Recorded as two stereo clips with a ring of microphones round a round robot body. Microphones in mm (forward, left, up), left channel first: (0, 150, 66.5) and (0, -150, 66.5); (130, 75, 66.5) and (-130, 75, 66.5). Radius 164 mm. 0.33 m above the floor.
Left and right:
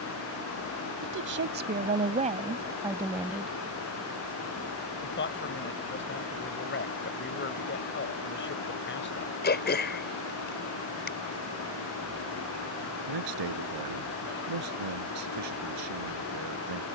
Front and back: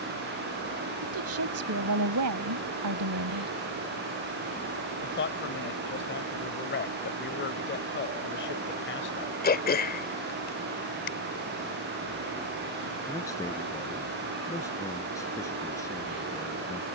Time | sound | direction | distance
1.0 | a woman speaking | 140° right | ?
5.0 | a man speaking | 40° left | ?
9.4 | throat clearing | 45° left | ?
13.1 | a man speaking | 80° right | ?